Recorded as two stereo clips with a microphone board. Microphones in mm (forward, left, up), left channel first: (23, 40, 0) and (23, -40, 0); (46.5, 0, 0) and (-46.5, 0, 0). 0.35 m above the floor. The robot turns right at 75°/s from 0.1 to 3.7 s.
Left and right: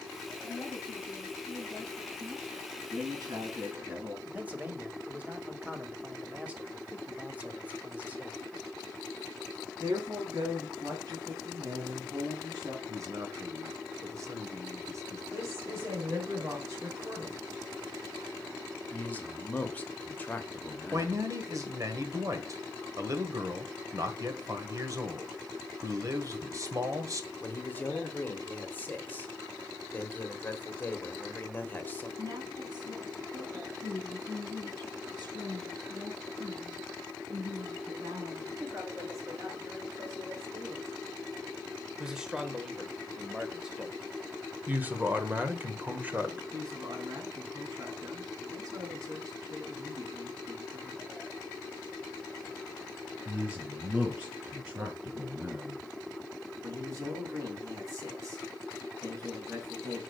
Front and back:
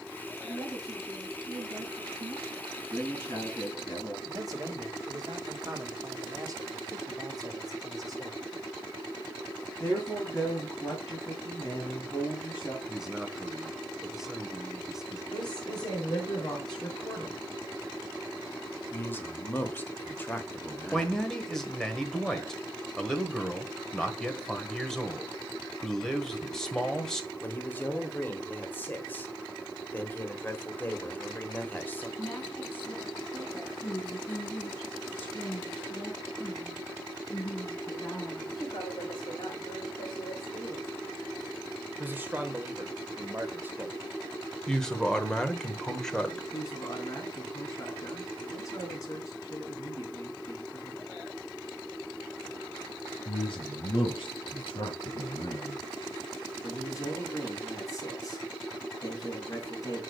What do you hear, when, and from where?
0.4 s a woman speaking: 50° left, 5 m; by 2.8 s 135° right, 5 m
2.9 s a man speaking: 90° right, 4.5 m; by 4.2 s 30° right, 4.5 m
4.2 s a man speaking: 155° right, 1.4 m
9.8 s a woman speaking: 55° right, 2.5 m
12.8 s a man speaking: 100° right, 1.5 m
15.3 s a woman speaking: 40° right, 5 m
18.9 s a man speaking: 45° left, 1.0 m
20.9 s a man speaking: 80° right, 1.5 m
27.4 s a man speaking: 50° left, 1.3 m
32.2 s a woman speaking: 70° right, 3 m
38.6 s a woman speaking: 35° right, 4.5 m
42.0 s a man speaking: 160° right, 0.9 m
44.7 s a man speaking: 75° right, 1.0 m
46.5 s a man speaking: 50° right, 3.5 m
53.2 s a man speaking: 20° right, 3.5 m
56.6 s a man speaking: 45° right, 3 m